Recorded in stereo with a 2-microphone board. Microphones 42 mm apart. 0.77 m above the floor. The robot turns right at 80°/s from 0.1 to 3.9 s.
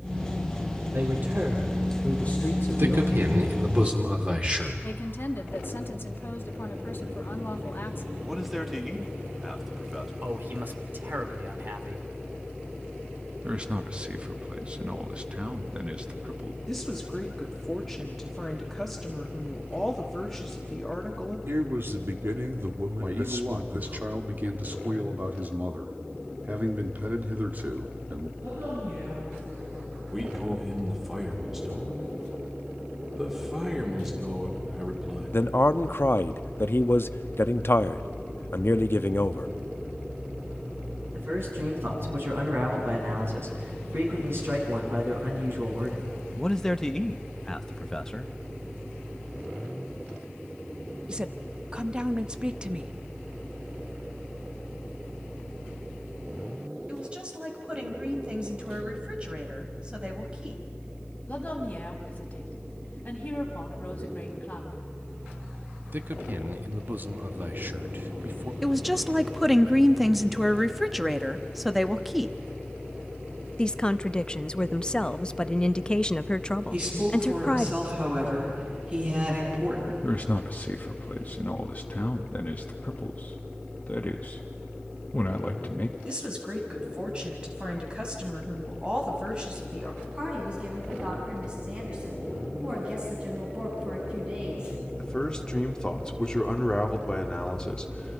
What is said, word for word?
They returned through the streets of Think of him in the bosom of thy shirt. They contended that sentence imposed upon a person for unlawful acts. What is there to eat? Asked the professor. Oh, he must be terribly unhappy. There is not a safer place in all this town than is the crippled. This was great good fortune to find a customer who knew all the virtues of the article. Here was the beginning. The woman. By evil luck, this child began to squeal about his mother, having been petted hitherto, and we call him the Fire Must Go. The fire must go, I replied. Then Arden cried that he was getting tired and nearly giving over. The first dream thoughts, which are unraveled by analysis, frequently strike one by their unusual wording. What is there to eat? Asked the professor. He said, come down and speak to me. It was just like putting green things into a refrigerator, so they will keep. La Damière hesitated, and hereupon arose a great cloud. Think of him in the bosom of thy shirt before. It was just like putting green things into a refrigerator, so they will keep. These contradictions were themselves but an indication of her trouble. He spoke and for cried, himself, however, he had important. There is not a safer place in all this town than is the cripple's. That is, when I like to make. This was great good fortune to find a customer who knew all the virtues of the art. The party was given to Doctor and Missus Anderson, who are guests of General Bork for a few days. The first dream thoughts, which are unraveled by analysis,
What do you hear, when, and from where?
0.9 s a man speaking: 70° right, 2.5 m; by 3.4 s 130° left, 2.5 m
2.8 s a man speaking: 115° right, 3 m; by 4.7 s 30° right, 3 m
4.8 s a woman speaking: 55° left (ahead or behind), 1.6 m
8.2 s a man speaking: centre (ahead or behind), 1.9 m
10.2 s a man speaking: 50° right (ahead or behind), 2 m
13.4 s a man speaking: 25° right (ahead or behind), 0.9 m
16.7 s a woman speaking: 5° left (ahead or behind), 1.4 m
21.5 s a man speaking: 65° right (ahead or behind), 1.6 m
23.0 s a man speaking: 40° right (ahead or behind), 1.8 m
28.4 s a woman speaking: 55° right (ahead or behind), 10 m
30.1 s a man speaking: 10° right (ahead or behind), 2 m
35.3 s a man speaking: 60° left (ahead or behind), 0.8 m
41.1 s a man speaking: 65° right (ahead or behind), 6 m
46.4 s a man speaking: 10° left (ahead or behind), 0.5 m
51.1 s a woman speaking: 20° right (ahead or behind), 0.8 m
56.9 s a woman speaking: 25° right (ahead or behind), 3.5 m
61.3 s a woman speaking: 35° left (ahead or behind), 5 m
65.9 s a man speaking: 45° right (ahead or behind), 0.9 m
68.6 s a woman speaking: 5° right (ahead or behind), 1.0 m
73.6 s a woman speaking: 20° left (ahead or behind), 0.5 m
76.7 s a woman speaking: 35° right (ahead or behind), 8 m
80.0 s a man speaking: 35° left (ahead or behind), 0.8 m
86.0 s a woman speaking: 20° right (ahead or behind), 4.5 m
90.0 s a woman speaking: 20° right (ahead or behind), 7 m
95.0 s a man speaking: 20° left (ahead or behind), 2 m